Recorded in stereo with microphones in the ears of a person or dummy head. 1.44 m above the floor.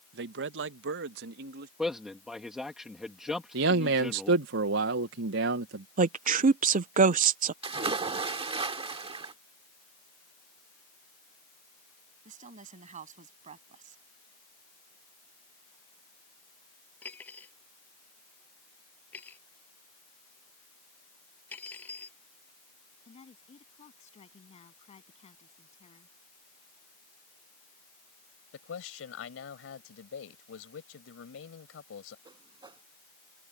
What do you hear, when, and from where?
0.1 s a man speaking: 65° right (ahead or behind)
1.8 s a man speaking: centre (ahead or behind)
3.5 s a man speaking: 75° right (ahead or behind)
6.0 s a woman speaking: 45° right (ahead or behind)
7.6 s a splash: 35° right (ahead or behind)
12.2 s a woman speaking: 45° right (ahead or behind)
17.0 s cutlery clinking: 15° left (ahead or behind)
23.1 s a woman speaking: 35° left (ahead or behind)
28.5 s a man speaking: 90° left
32.2 s a whoosh: 30° right (ahead or behind)